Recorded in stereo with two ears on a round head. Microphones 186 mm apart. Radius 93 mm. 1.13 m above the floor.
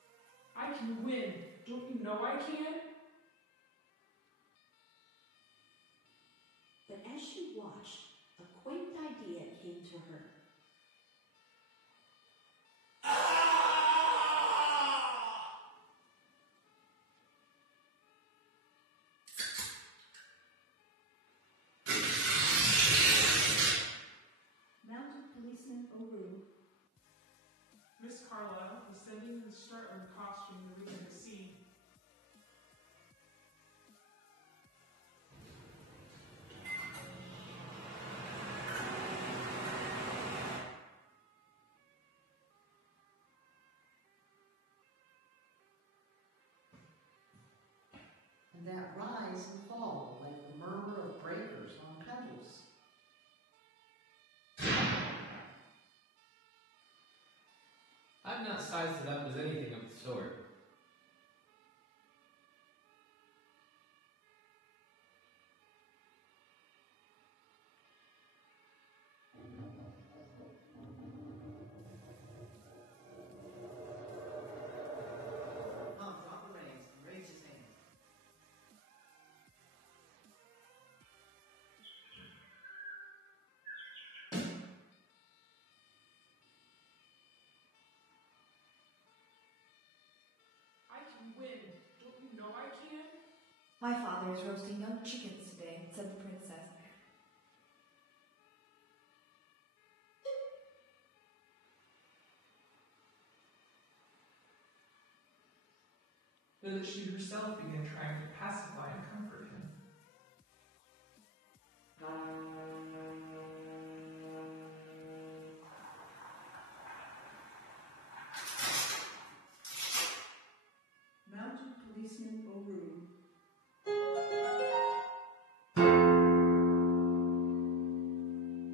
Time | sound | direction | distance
0.6 | a woman speaking | 40° left (ahead or behind) | 0.7 m
6.9 | a woman speaking | 30° left (ahead or behind) | 0.9 m
13.0 | a scream | 40° right (ahead or behind) | 1.8 m
19.3 | a crack | 50° right (ahead or behind) | 1.3 m
21.9 | tearing paper | 65° right (ahead or behind) | 0.7 m
24.8 | a woman speaking | 70° left (ahead or behind) | 0.6 m
28.0 | a woman speaking | 85° left | 0.6 m
30.9 | a snare drum | 15° left (ahead or behind) | 1.7 m
35.3 | a microwave | 40° right (ahead or behind) | 1.6 m
46.7 | footsteps | 35° right (ahead or behind) | 1.6 m
48.5 | a woman speaking | 70° right (ahead or behind) | 0.8 m
54.6 | an explosion | 35° right (ahead or behind) | 1.7 m
58.2 | a man speaking | 5° right (ahead or behind) | 0.7 m
69.3 | tapping | 15° left (ahead or behind) | 1.8 m
76.0 | a man speaking | 25° right (ahead or behind) | 1.1 m
81.8 | a bird | 30° left (ahead or behind) | 1.7 m
84.3 | a snare drum | 15° left (ahead or behind) | 1.7 m
90.9 | a woman speaking | 70° right (ahead or behind) | 0.8 m
93.8 | a woman speaking | 5° right (ahead or behind) | 0.6 m
96.8 | whispering | 45° left (ahead or behind) | 0.5 m
100.2 | a cowbell | 60° left (ahead or behind) | 1.2 m
106.6 | a woman speaking | 10° left (ahead or behind) | 1.5 m
112.0 | a trumpet | 60° left (ahead or behind) | 0.5 m
115.6 | boiling | 45° left (ahead or behind) | 1.2 m
118.3 | crushing | 10° left (ahead or behind) | 1.8 m
121.3 | a woman speaking | 5° right (ahead or behind) | 1.5 m
123.9 | a piano | 20° left (ahead or behind) | 0.8 m
125.8 | a guitar | 35° right (ahead or behind) | 1.9 m